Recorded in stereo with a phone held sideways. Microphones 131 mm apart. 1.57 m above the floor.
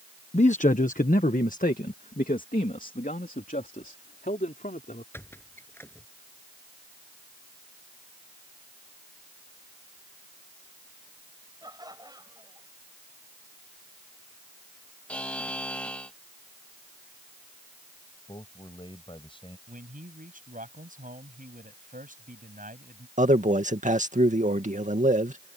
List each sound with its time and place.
0.3 s a man speaking: 55° left (ahead or behind); by 5.0 s 80° left
5.1 s a squeak: 15° left (ahead or behind)
11.6 s laughter: 30° right (ahead or behind)
15.1 s a buzzer: 10° left (ahead or behind)
18.3 s a man speaking: 40° left (ahead or behind)
19.7 s a man speaking: 80° right
23.2 s a man speaking: 65° right (ahead or behind)